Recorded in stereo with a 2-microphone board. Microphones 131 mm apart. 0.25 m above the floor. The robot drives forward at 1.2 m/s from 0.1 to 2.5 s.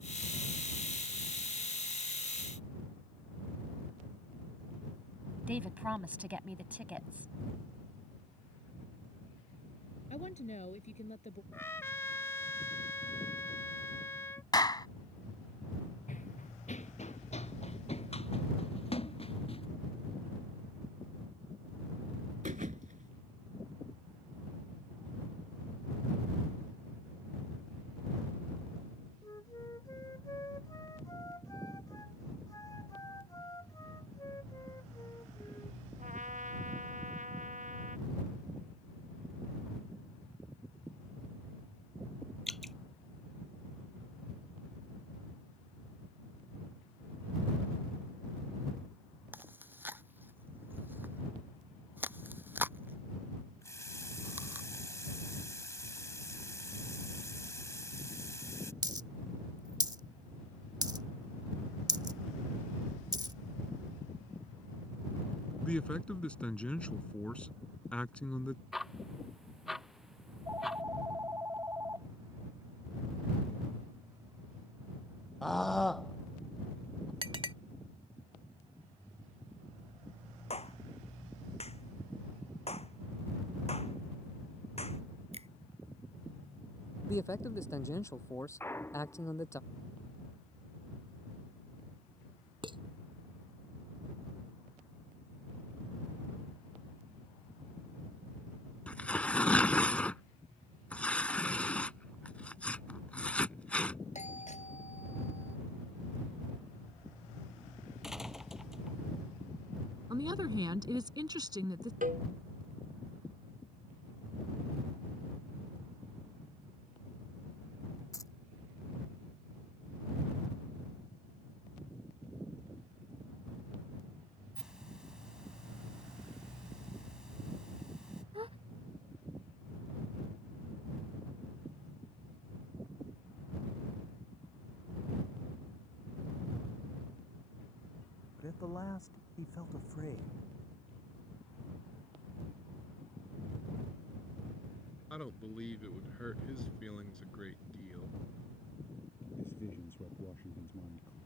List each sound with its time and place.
5.5 s a woman speaking: 10° right (ahead or behind)
10.1 s a woman speaking: 60° left (ahead or behind)
11.5 s a trumpet: 20° left (ahead or behind)
14.5 s a clap: 30° left (ahead or behind)
16.1 s running footsteps: 75° left (ahead or behind); by 19.7 s 45° left (ahead or behind)
22.4 s a thud: 80° right
29.2 s a flute: 25° left (ahead or behind)
36.0 s a trumpet: 75° right (ahead or behind)
42.5 s dripping: centre (ahead or behind)
49.3 s chewing: 15° right (ahead or behind)
53.6 s a running tap: 25° left (ahead or behind)
58.8 s a dropped coin: 30° right (ahead or behind)
65.6 s a man speaking: 10° left (ahead or behind)
68.7 s ticking: centre (ahead or behind)
70.3 s a phone ringing: 20° right (ahead or behind)
75.4 s a scream: centre (ahead or behind)
77.2 s a clink: 40° right (ahead or behind)
80.5 s a clap: 50° left (ahead or behind)
85.3 s a finger snap: 50° right (ahead or behind)
87.1 s a man speaking: 20° left (ahead or behind)
88.6 s a clunk: 20° left (ahead or behind)
92.6 s dishes clattering: 40° right (ahead or behind)
98.9 s tearing paper: 10° left (ahead or behind)
104.2 s a doorbell: 65° left (ahead or behind)
108.0 s a door slam: 5° right (ahead or behind)
110.1 s a woman speaking: 30° right (ahead or behind)
112.0 s a cowbell: 85° right
118.1 s keys jangling: 25° left (ahead or behind)
124.5 s a hiss: 5° right (ahead or behind)
128.3 s a gasp: 45° right (ahead or behind)
138.4 s a man speaking: 25° left (ahead or behind)
145.1 s a man speaking: 5° left (ahead or behind)
149.4 s a man speaking: 15° left (ahead or behind)